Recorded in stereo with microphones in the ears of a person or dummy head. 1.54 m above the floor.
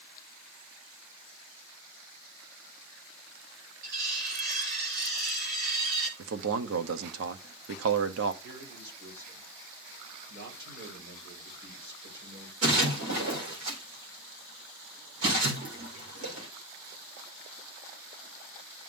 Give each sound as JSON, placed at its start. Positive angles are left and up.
{"t": 3.8, "sound": "cutlery clinking", "side_deg": -55, "distance_m": 1.7}
{"t": 6.2, "sound": "a man speaking", "side_deg": -70, "distance_m": 0.6}
{"t": 8.4, "sound": "a man speaking", "side_deg": -85, "distance_m": 4.0}
{"t": 12.6, "sound": "a splash", "side_deg": -85, "distance_m": 2.5}